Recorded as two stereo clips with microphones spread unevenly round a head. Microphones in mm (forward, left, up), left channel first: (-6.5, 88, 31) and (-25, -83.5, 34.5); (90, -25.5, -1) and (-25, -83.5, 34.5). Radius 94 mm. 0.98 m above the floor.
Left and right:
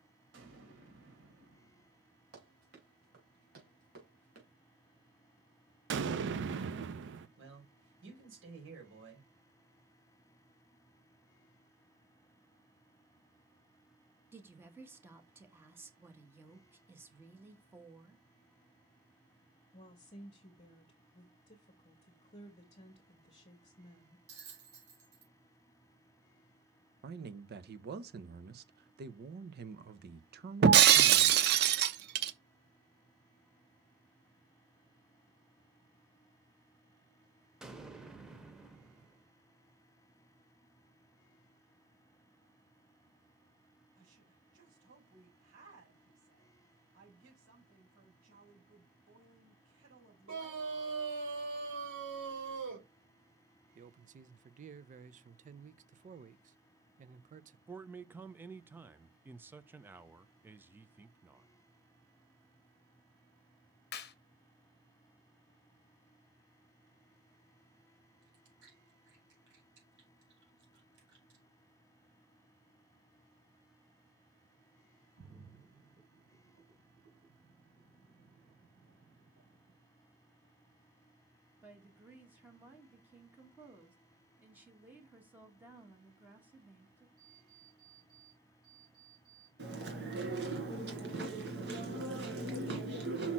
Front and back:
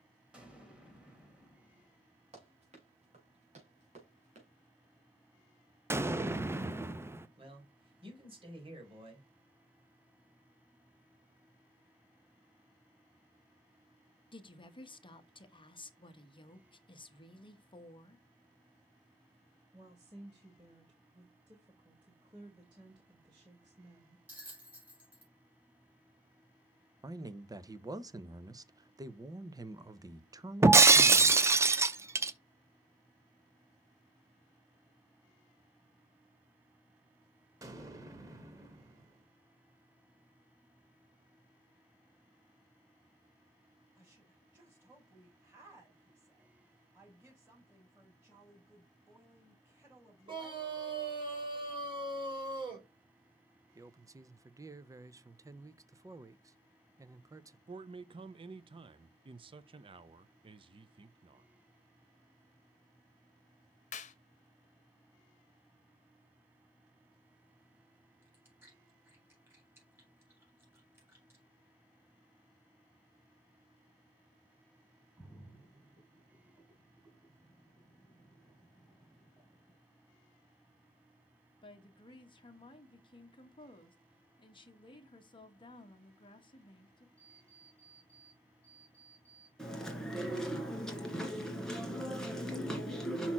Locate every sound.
0.3 s an explosion: 75° right, 3 m
2.3 s running footsteps: 120° right, 4.5 m; by 4.5 s 135° right, 3.5 m
5.9 s an explosion: 80° right, 0.7 m
7.4 s a man speaking: 105° right, 4 m
14.3 s a woman speaking: 20° right, 1.1 m
19.7 s a woman speaking: 140° left, 1.3 m
24.3 s a bell: 75° right, 3.5 m
27.0 s a man speaking: 85° right, 0.8 m
30.6 s breaking glass: 105° right, 0.5 m
37.6 s an explosion: straight behind, 0.8 m
44.0 s a woman speaking: 80° right, 4.5 m
50.3 s a scream: 100° right, 4.5 m
53.8 s a man speaking: 80° right, 0.5 m
57.7 s a man speaking: 160° right, 0.5 m
63.9 s a clap: 55° left, 0.7 m
68.2 s chewing: 80° right, 4 m
75.2 s a splash: 85° right, 5 m
81.6 s a woman speaking: 15° right, 1.2 m
87.2 s an alarm clock: 80° right, 4.5 m
89.6 s chewing: 65° right, 2 m